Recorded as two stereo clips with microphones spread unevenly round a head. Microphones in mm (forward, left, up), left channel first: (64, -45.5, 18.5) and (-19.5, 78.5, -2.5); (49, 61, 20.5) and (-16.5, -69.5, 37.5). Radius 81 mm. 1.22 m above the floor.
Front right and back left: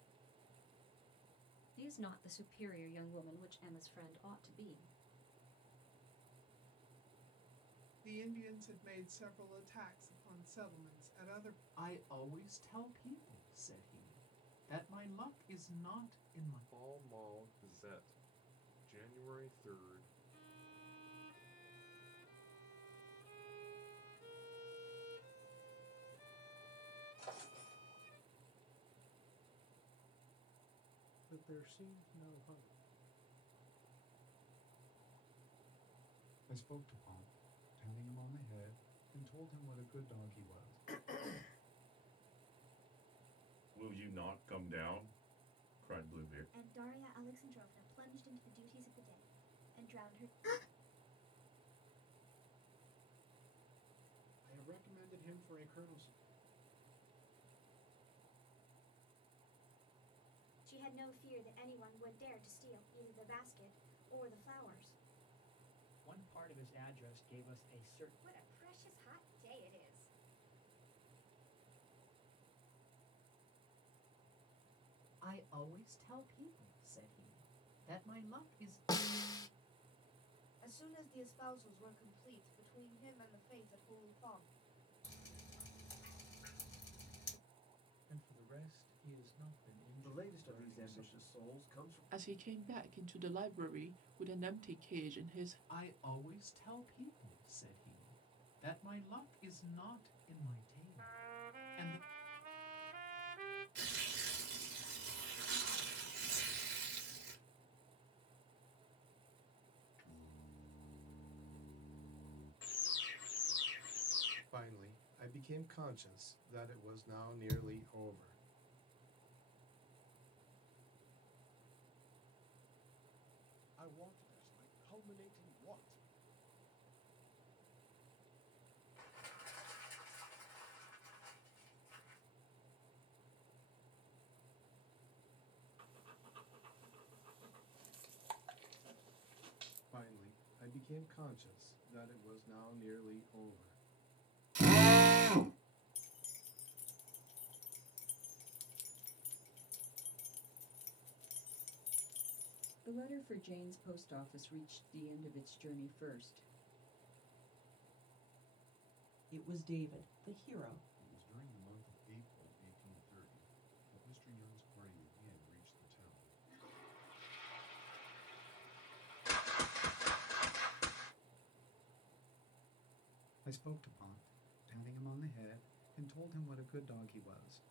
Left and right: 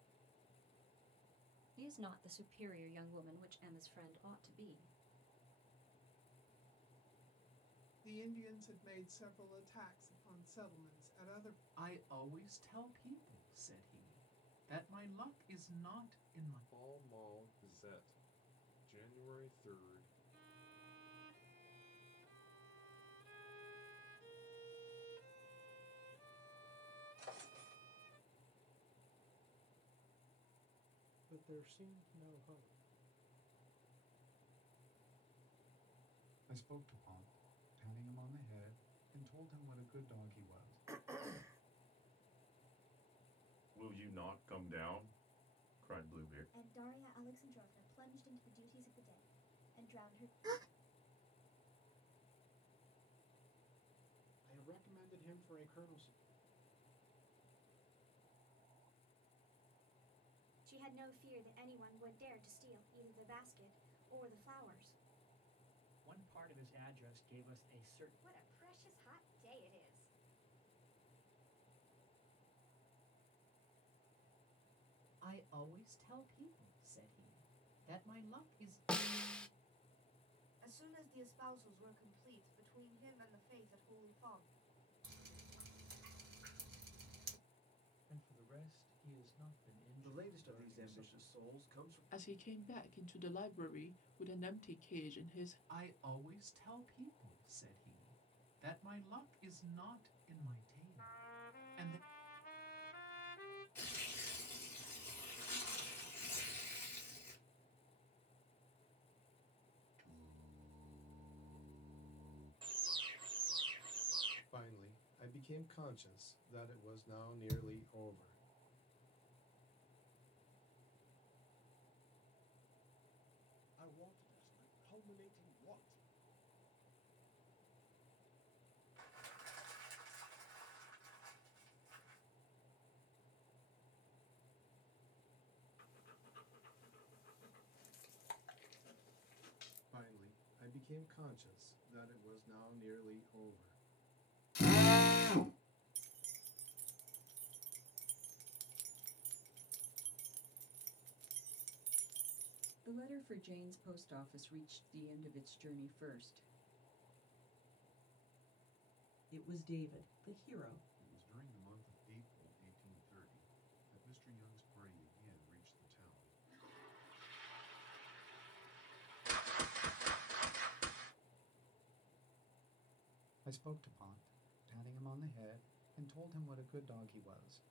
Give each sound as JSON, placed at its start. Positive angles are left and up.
{"t": 1.8, "sound": "a woman speaking", "azimuth_deg": -50, "distance_m": 1.0}
{"t": 8.0, "sound": "a woman speaking", "azimuth_deg": 125, "distance_m": 1.1}
{"t": 11.8, "sound": "a woman speaking", "azimuth_deg": -130, "distance_m": 1.7}
{"t": 16.7, "sound": "a man speaking", "azimuth_deg": 55, "distance_m": 0.6}
{"t": 20.3, "sound": "a violin", "azimuth_deg": -125, "distance_m": 1.8}
{"t": 27.2, "sound": "a drawer", "azimuth_deg": -115, "distance_m": 1.4}
{"t": 31.3, "sound": "a man speaking", "azimuth_deg": -65, "distance_m": 0.7}
{"t": 36.5, "sound": "a man speaking", "azimuth_deg": -120, "distance_m": 1.6}
{"t": 40.9, "sound": "throat clearing", "azimuth_deg": -45, "distance_m": 0.8}
{"t": 43.8, "sound": "a man speaking", "azimuth_deg": 160, "distance_m": 1.2}
{"t": 46.5, "sound": "a woman speaking", "azimuth_deg": 130, "distance_m": 1.2}
{"t": 50.4, "sound": "a gasp", "azimuth_deg": -50, "distance_m": 0.7}
{"t": 54.4, "sound": "a man speaking", "azimuth_deg": 145, "distance_m": 0.9}
{"t": 60.7, "sound": "a woman speaking", "azimuth_deg": -95, "distance_m": 1.4}
{"t": 66.0, "sound": "a man speaking", "azimuth_deg": -110, "distance_m": 1.6}
{"t": 68.2, "sound": "a woman speaking", "azimuth_deg": 155, "distance_m": 1.2}
{"t": 75.2, "sound": "a woman speaking", "azimuth_deg": -155, "distance_m": 1.2}
{"t": 78.9, "sound": "a snare drum", "azimuth_deg": 0, "distance_m": 0.5}
{"t": 80.6, "sound": "a woman speaking", "azimuth_deg": -120, "distance_m": 1.7}
{"t": 85.0, "sound": "dripping", "azimuth_deg": -120, "distance_m": 2.0}
{"t": 88.1, "sound": "a man speaking", "azimuth_deg": 155, "distance_m": 1.3}
{"t": 90.0, "sound": "a man speaking", "azimuth_deg": -135, "distance_m": 1.4}
{"t": 92.1, "sound": "a woman speaking", "azimuth_deg": 95, "distance_m": 0.7}
{"t": 95.7, "sound": "a woman speaking", "azimuth_deg": -115, "distance_m": 1.7}
{"t": 101.0, "sound": "a trumpet", "azimuth_deg": 100, "distance_m": 1.1}
{"t": 103.8, "sound": "tearing paper", "azimuth_deg": 140, "distance_m": 1.3}
{"t": 110.0, "sound": "singing", "azimuth_deg": -70, "distance_m": 1.0}
{"t": 112.6, "sound": "an alarm", "azimuth_deg": -60, "distance_m": 0.8}
{"t": 114.5, "sound": "a man speaking", "azimuth_deg": 110, "distance_m": 1.0}
{"t": 117.5, "sound": "a thud", "azimuth_deg": -175, "distance_m": 1.5}
{"t": 123.8, "sound": "a man speaking", "azimuth_deg": 55, "distance_m": 0.8}
{"t": 129.0, "sound": "crushing", "azimuth_deg": -130, "distance_m": 1.3}
{"t": 135.8, "sound": "breathing", "azimuth_deg": 75, "distance_m": 0.6}
{"t": 139.9, "sound": "a man speaking", "azimuth_deg": -140, "distance_m": 1.4}
{"t": 144.6, "sound": "a drill", "azimuth_deg": 85, "distance_m": 1.0}
{"t": 145.9, "sound": "keys jangling", "azimuth_deg": -110, "distance_m": 0.5}
{"t": 152.8, "sound": "a woman speaking", "azimuth_deg": -105, "distance_m": 1.2}
{"t": 159.3, "sound": "a woman speaking", "azimuth_deg": 65, "distance_m": 0.9}
{"t": 161.0, "sound": "a man speaking", "azimuth_deg": -115, "distance_m": 1.6}
{"t": 166.4, "sound": "a toilet flushing", "azimuth_deg": -120, "distance_m": 1.7}
{"t": 169.2, "sound": "a whoosh", "azimuth_deg": -115, "distance_m": 1.3}
{"t": 173.4, "sound": "a man speaking", "azimuth_deg": -55, "distance_m": 0.8}